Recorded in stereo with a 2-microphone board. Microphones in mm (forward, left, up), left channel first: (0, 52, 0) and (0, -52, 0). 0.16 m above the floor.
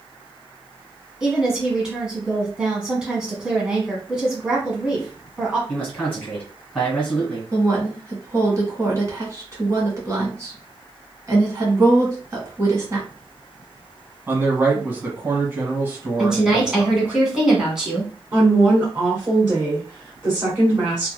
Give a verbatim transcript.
Even as he returns who goeth down, sometimes to clear an anchor, which has grappled reef, or op- You must concentrate. Fire resolutely. The one had pulled the cord attached to one of the blinds, and it had rolled up with a snap. On their right was the corner general store. And tonight I heard a queer thing about you. On one awful day, the second mast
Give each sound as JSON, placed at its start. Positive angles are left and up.
{"t": 1.2, "sound": "a woman speaking", "side_deg": -5, "distance_m": 1.1}
{"t": 5.7, "sound": "a man speaking", "side_deg": 15, "distance_m": 1.7}
{"t": 7.5, "sound": "a woman speaking", "side_deg": -30, "distance_m": 1.2}
{"t": 14.3, "sound": "a man speaking", "side_deg": -20, "distance_m": 1.0}
{"t": 16.2, "sound": "a woman speaking", "side_deg": -5, "distance_m": 1.1}
{"t": 18.3, "sound": "a woman speaking", "side_deg": -20, "distance_m": 1.4}